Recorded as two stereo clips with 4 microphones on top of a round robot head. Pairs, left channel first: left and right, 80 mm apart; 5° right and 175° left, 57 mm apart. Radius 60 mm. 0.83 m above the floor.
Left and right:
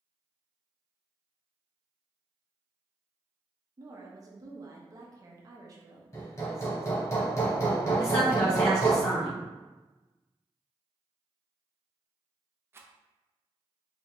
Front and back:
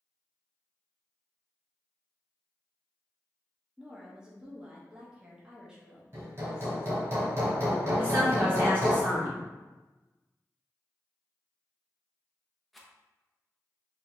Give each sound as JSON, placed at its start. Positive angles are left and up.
{"t": 3.8, "sound": "a woman speaking", "azimuth_deg": -115, "distance_m": 0.9}
{"t": 6.1, "sound": "hammering", "azimuth_deg": 140, "distance_m": 1.2}
{"t": 8.0, "sound": "a woman speaking", "azimuth_deg": 135, "distance_m": 1.6}
{"t": 12.7, "sound": "a rattle", "azimuth_deg": -95, "distance_m": 0.6}